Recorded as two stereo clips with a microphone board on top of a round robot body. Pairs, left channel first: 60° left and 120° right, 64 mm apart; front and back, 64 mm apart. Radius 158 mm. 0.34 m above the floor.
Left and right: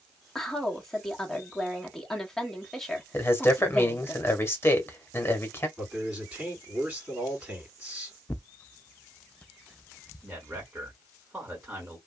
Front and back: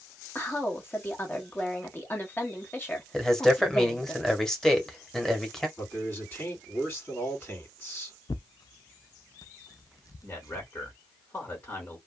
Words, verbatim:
Oh, said the other, glaring at the unoffending Fisher. It has different meanings in every state, in every camp. But there is a taint worse than all taints. Ned Rector thought it time to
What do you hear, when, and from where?
0.3 s a woman speaking: 20° right, 1.5 m
3.1 s a man speaking: 80° left, 1.2 m
5.8 s a man speaking: 50° right, 2 m
8.3 s tearing paper: straight ahead, 0.5 m
10.2 s a man speaking: 45° right, 1.9 m